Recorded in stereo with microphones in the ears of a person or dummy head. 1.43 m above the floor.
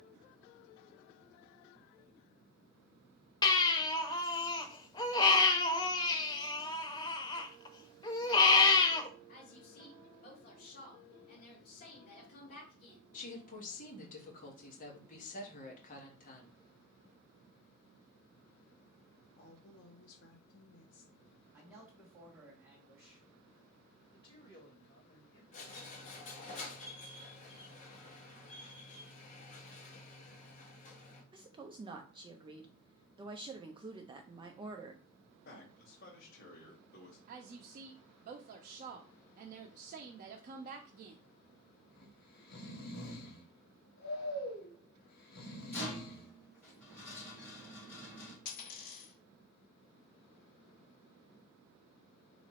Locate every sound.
3.4 s a baby crying: 25° left (ahead or behind), 0.6 m
9.3 s a woman speaking: 40° left (ahead or behind), 1.7 m
13.1 s a woman speaking: 35° left (ahead or behind), 1.0 m
19.4 s a woman speaking: 70° left (ahead or behind), 0.9 m
21.5 s a man speaking: 15° right (ahead or behind), 1.4 m
24.1 s a man speaking: 20° left (ahead or behind), 2 m
25.5 s a squeak: 35° left (ahead or behind), 1.2 m
31.3 s a woman speaking: 25° right (ahead or behind), 0.6 m
35.5 s a man speaking: 50° left (ahead or behind), 1.0 m
37.3 s a woman speaking: 50° right (ahead or behind), 0.5 m
41.9 s snoring: 55° left (ahead or behind), 1.0 m
45.7 s a rattle: 10° left (ahead or behind), 2 m
48.5 s a dropped coin: 45° left (ahead or behind), 1.5 m